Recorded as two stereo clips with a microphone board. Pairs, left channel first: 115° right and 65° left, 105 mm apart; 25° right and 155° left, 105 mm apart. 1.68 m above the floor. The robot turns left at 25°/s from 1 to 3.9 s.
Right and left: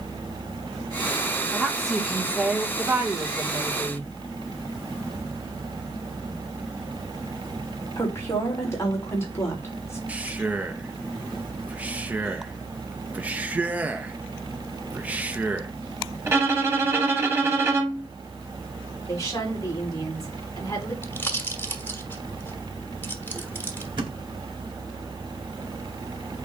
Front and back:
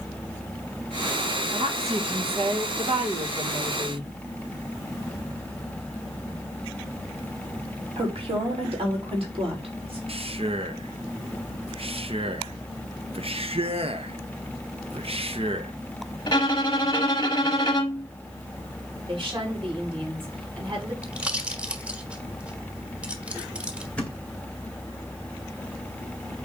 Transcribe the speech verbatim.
Perhaps you can say what the value of them may be. Her pure and eloquent blood. For sure. For sure. For sure. For sure. They shunned the Indians and had lived...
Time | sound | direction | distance
1.5 | a woman speaking | 170° left | 1.9 m
8.0 | a woman speaking | 175° right | 3.5 m
10.1 | a man speaking | 140° left | 1.1 m
16.3 | a violin | 10° left | 1.5 m
19.1 | a woman speaking | 170° right | 4.5 m
21.0 | a pop | 145° right | 1.5 m
24.0 | a thud | 55° left | 2 m